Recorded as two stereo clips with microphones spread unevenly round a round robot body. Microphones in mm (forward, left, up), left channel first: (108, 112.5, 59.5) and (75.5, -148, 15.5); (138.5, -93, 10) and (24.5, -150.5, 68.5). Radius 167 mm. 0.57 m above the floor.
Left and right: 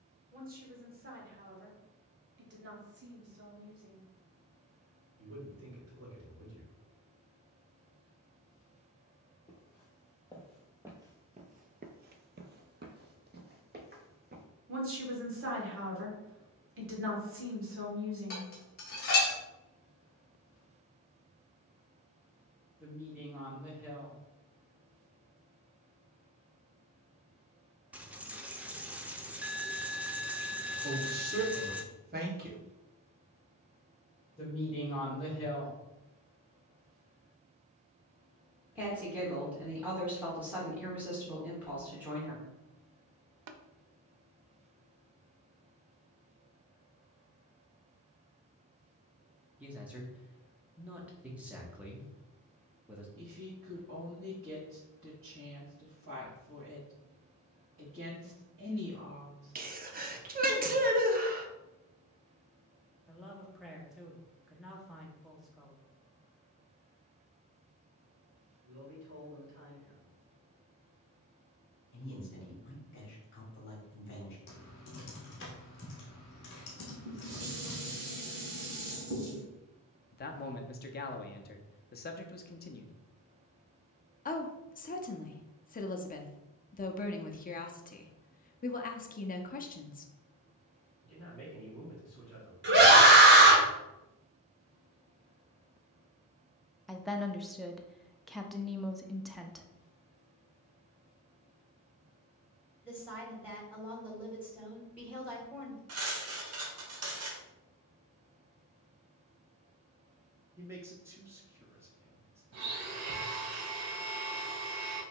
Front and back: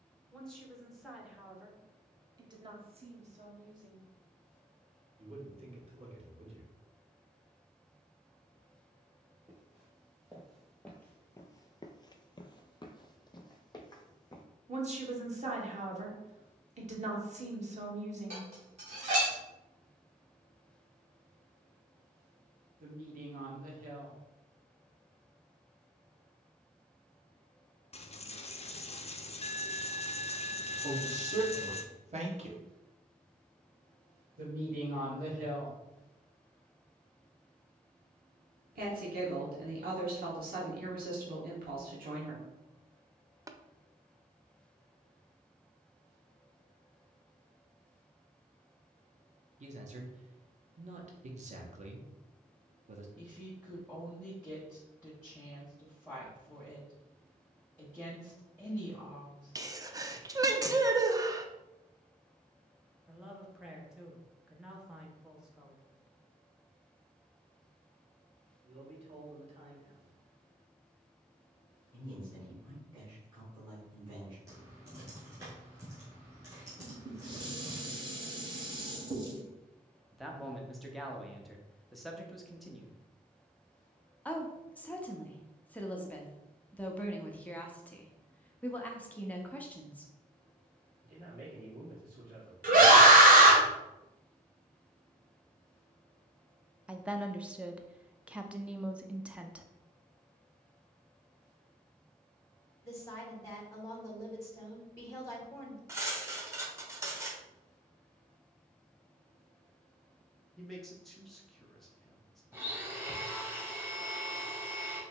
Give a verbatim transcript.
Once she was inside, however, it did not seem so amusing. You wouldn't think it toilet, would you? Once she was inside, however, it did not seem so amusing. The meeting on the hill. Oh, certainly. Thank you. The meeting on the hill. Patsy giggled, and the others felt a sudden irresistible impulse to join her. Hughes answered, "Not exactly. But if he could only get the chance to fight for it against any odds." Clinton! Her love of prayer, too, could now find full scope. You'll be told when the time comes. Ingenständig Brückesch Afterlife Adventure. At that moment, Mister Galloway entered. The subject was continued. "Oh, certainly," said Elizabeth, though burning with curiosity. "We will ask you no questions." You did not make any movement to switch out the... I then understood Captain Nemo's intent. This side and that along the livid stone beheld I horns. He makes it too secure as he happens.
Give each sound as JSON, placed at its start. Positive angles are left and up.
{"t": 0.3, "sound": "a woman speaking", "azimuth_deg": -45, "distance_m": 2.0}
{"t": 5.2, "sound": "a man speaking", "azimuth_deg": -100, "distance_m": 2.0}
{"t": 9.5, "sound": "footsteps", "azimuth_deg": 150, "distance_m": 1.0}
{"t": 14.7, "sound": "a woman speaking", "azimuth_deg": -110, "distance_m": 1.7}
{"t": 18.3, "sound": "dishes clattering", "azimuth_deg": 145, "distance_m": 1.0}
{"t": 22.8, "sound": "a woman speaking", "azimuth_deg": -170, "distance_m": 1.3}
{"t": 27.9, "sound": "a dropped coin", "azimuth_deg": -15, "distance_m": 0.6}
{"t": 30.8, "sound": "a woman speaking", "azimuth_deg": -110, "distance_m": 1.4}
{"t": 34.4, "sound": "a woman speaking", "azimuth_deg": 160, "distance_m": 1.8}
{"t": 38.8, "sound": "a woman speaking", "azimuth_deg": -175, "distance_m": 1.4}
{"t": 43.5, "sound": "tapping", "azimuth_deg": -90, "distance_m": 0.5}
{"t": 49.6, "sound": "a man speaking", "azimuth_deg": -155, "distance_m": 0.9}
{"t": 53.2, "sound": "a woman speaking", "azimuth_deg": -65, "distance_m": 2.5}
{"t": 59.5, "sound": "a sneeze", "azimuth_deg": -70, "distance_m": 0.8}
{"t": 63.1, "sound": "a man speaking", "azimuth_deg": -25, "distance_m": 1.3}
{"t": 68.6, "sound": "a man speaking", "azimuth_deg": -100, "distance_m": 2.0}
{"t": 71.9, "sound": "a man speaking", "azimuth_deg": 130, "distance_m": 2.0}
{"t": 74.5, "sound": "typing on a keyboard", "azimuth_deg": 135, "distance_m": 1.0}
{"t": 76.8, "sound": "dishes clattering", "azimuth_deg": -90, "distance_m": 1.8}
{"t": 80.1, "sound": "a man speaking", "azimuth_deg": 55, "distance_m": 0.7}
{"t": 84.2, "sound": "a woman speaking", "azimuth_deg": 30, "distance_m": 0.7}
{"t": 91.0, "sound": "a man speaking", "azimuth_deg": 175, "distance_m": 2.5}
{"t": 92.6, "sound": "a scream", "azimuth_deg": -135, "distance_m": 1.7}
{"t": 96.9, "sound": "a woman speaking", "azimuth_deg": -25, "distance_m": 0.6}
{"t": 102.8, "sound": "a woman speaking", "azimuth_deg": -20, "distance_m": 2.5}
{"t": 105.9, "sound": "cutlery clinking", "azimuth_deg": -75, "distance_m": 1.3}
{"t": 110.6, "sound": "a man speaking", "azimuth_deg": -30, "distance_m": 1.1}
{"t": 112.5, "sound": "a blender", "azimuth_deg": -80, "distance_m": 1.3}